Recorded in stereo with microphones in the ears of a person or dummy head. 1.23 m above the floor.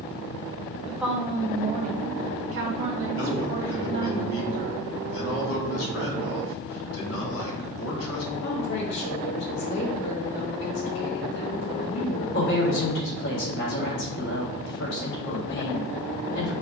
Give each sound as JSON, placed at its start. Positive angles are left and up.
{"t": 0.9, "sound": "a woman speaking", "side_deg": 0, "distance_m": 0.8}
{"t": 3.1, "sound": "a man speaking", "side_deg": 80, "distance_m": 2.0}
{"t": 8.3, "sound": "a woman speaking", "side_deg": 60, "distance_m": 1.5}
{"t": 12.3, "sound": "a woman speaking", "side_deg": 70, "distance_m": 1.9}